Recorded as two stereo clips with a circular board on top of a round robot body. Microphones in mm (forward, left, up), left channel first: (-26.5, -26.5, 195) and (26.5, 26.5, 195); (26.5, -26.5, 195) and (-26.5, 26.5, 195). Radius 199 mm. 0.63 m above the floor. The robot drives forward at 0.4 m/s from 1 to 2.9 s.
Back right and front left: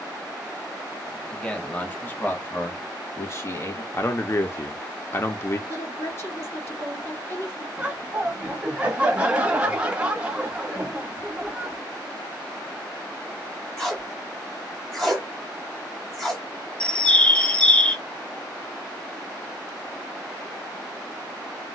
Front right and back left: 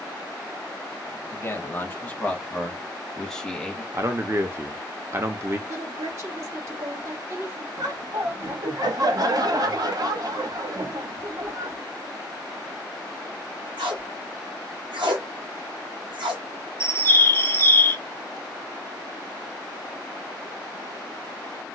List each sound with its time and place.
1.3 s a man speaking: 65° right, 1.2 m; by 3.8 s 120° right, 1.2 m
3.9 s a man speaking: straight behind, 0.7 m
5.7 s a woman speaking: 175° left, 1.8 m
7.8 s laughter: 120° left, 1.3 m
13.8 s tape being pulled: 140° left, 0.7 m
16.8 s a bird: 70° right, 0.7 m